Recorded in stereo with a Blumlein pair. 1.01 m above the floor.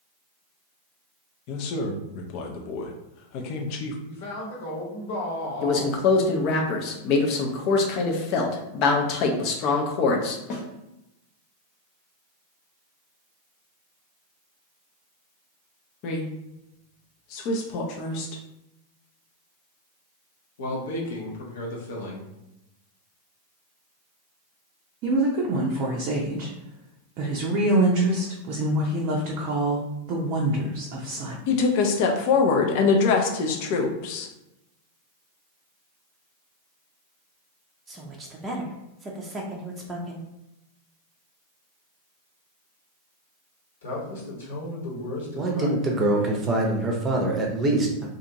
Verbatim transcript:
"Yes, sir," replied the boy. "I came chief." "You found the golden ball." It was enclosed in wrappers made of some coarse kind of felt, bound tight with strong cords. Three. Swiss pot roast. While baking, prepare the filling. He was a good one for his age, but his real interest was in what he loved to call the wonders of science. He took a step forward and addressed his troops. "So much the better," said the second who had spoken. Doubtless the tone of the words. Why didn't the girl confide in her father, at least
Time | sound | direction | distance
1.5 | a man speaking | 45° left | 0.5 m
4.1 | a man speaking | 60° left | 1.3 m
5.6 | a man speaking | 40° left | 0.6 m
10.5 | a snare drum | 40° left | 0.7 m
16.0 | a woman speaking | 40° left | 0.6 m
20.6 | a man speaking | 60° left | 0.8 m
25.0 | a woman speaking | 40° right | 0.5 m
31.5 | a woman speaking | 45° left | 0.5 m
37.9 | a woman speaking | 15° right | 0.6 m
43.8 | a man speaking | 65° left | 1.2 m
45.4 | a man speaking | 20° right | 0.7 m